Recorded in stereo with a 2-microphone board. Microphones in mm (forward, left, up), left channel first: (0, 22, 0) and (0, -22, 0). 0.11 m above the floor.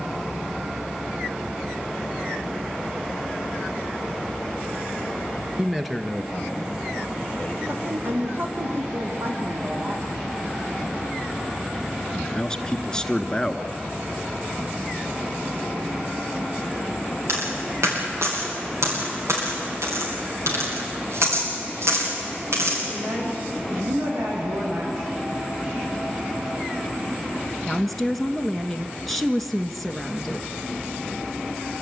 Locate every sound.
5.6 s a man speaking: 10° right (ahead or behind), 1.4 m; by 7.6 s 30° left (ahead or behind), 2.5 m
7.7 s a woman speaking: 60° right (ahead or behind), 4 m
12.1 s a man speaking: 15° left (ahead or behind), 1.1 m
17.3 s a dropped coin: 85° right, 9.5 m
22.9 s a woman speaking: 80° right, 9 m
27.7 s a woman speaking: 5° left (ahead or behind), 1.3 m